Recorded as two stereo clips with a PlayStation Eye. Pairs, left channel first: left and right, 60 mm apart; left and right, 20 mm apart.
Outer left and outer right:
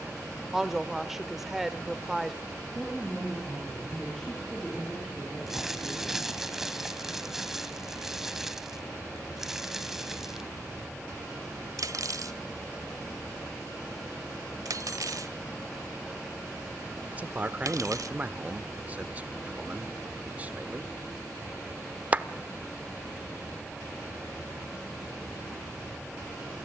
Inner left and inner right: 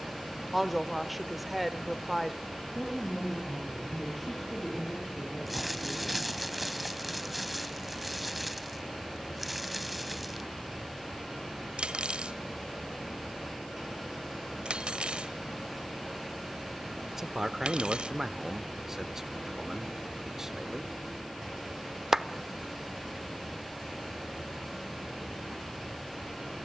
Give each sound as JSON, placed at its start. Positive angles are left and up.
{"t": 0.5, "sound": "a woman speaking", "side_deg": -5, "distance_m": 1.3}
{"t": 2.7, "sound": "a woman speaking", "side_deg": 5, "distance_m": 8.5}
{"t": 5.5, "sound": "crumpling", "side_deg": -5, "distance_m": 1.5}
{"t": 11.8, "sound": "cutlery clinking", "side_deg": -70, "distance_m": 1.0}
{"t": 17.1, "sound": "a man speaking", "side_deg": -25, "distance_m": 1.0}
{"t": 22.1, "sound": "a clap", "side_deg": -25, "distance_m": 1.1}